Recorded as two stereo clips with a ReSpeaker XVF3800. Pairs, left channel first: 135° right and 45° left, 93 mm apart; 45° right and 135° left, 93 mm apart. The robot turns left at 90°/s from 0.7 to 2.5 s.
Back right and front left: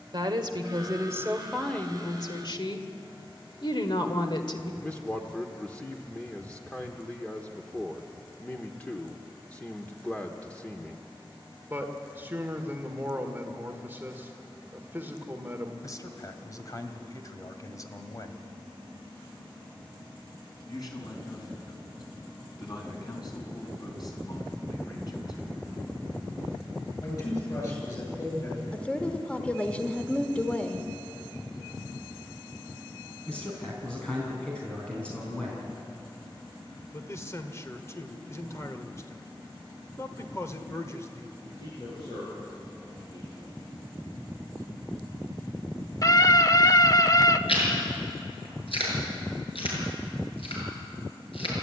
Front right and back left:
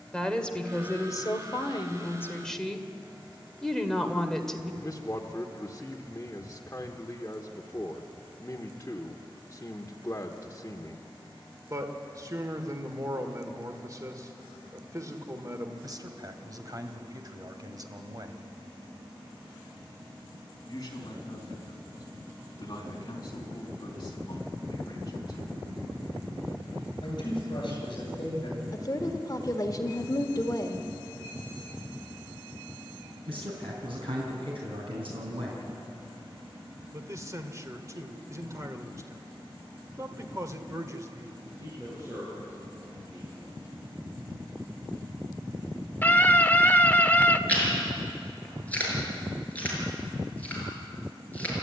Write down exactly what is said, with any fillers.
That is because it is so fine, answered she. You do not want it to be. Miss Watford received me as kindly as before. Mimi, too, seemed glad to see me. But sooner than the moral metamorphosis, a physical metamorphosis. Mister Peck was a kind of patriarch in his own way. You shall have nothing. Did I have counsel for the purpose of marking the arrangement? I'm too frustrated to think that a third of the population has moved away. Mister Peck was a kind of patriarch in his own way. But this censure, too, is entirely external. Not because it urges me to keep no server.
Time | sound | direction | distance
0.1 | a woman speaking | 35° left | 1.7 m
4.8 | a man speaking | 70° right | 1.1 m
11.7 | a man speaking | 105° left | 1.8 m
15.8 | a man speaking | 175° left | 2 m
20.7 | a man speaking | 90° right | 4.5 m
27.0 | a man speaking | 85° right | 9 m
28.7 | a woman speaking | 65° right | 1.6 m
33.3 | a man speaking | 150° left | 3.5 m
36.9 | a man speaking | straight behind | 1.8 m
41.4 | a man speaking | 165° right | 7.5 m
46.0 | a scream | 105° right | 1.1 m
47.5 | chewing | 120° right | 7 m